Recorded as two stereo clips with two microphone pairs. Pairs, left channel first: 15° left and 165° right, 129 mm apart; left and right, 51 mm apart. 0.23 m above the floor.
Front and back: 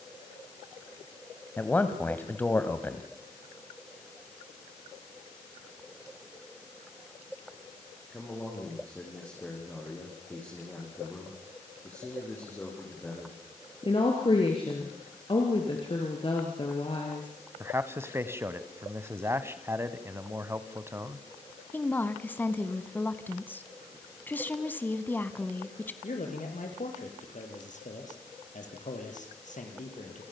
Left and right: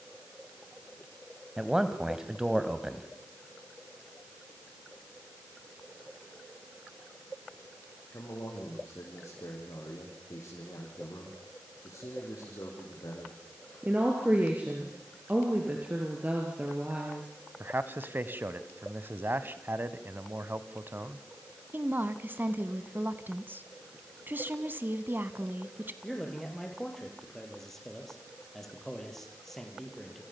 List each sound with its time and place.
1.6 s a man speaking: 35° right, 1.6 m
8.1 s a man speaking: 90° left, 6 m
13.8 s a woman speaking: 35° right, 4 m
17.6 s a man speaking: 105° right, 1.5 m
21.7 s a woman speaking: 60° right, 1.7 m
26.0 s a man speaking: 5° left, 5.5 m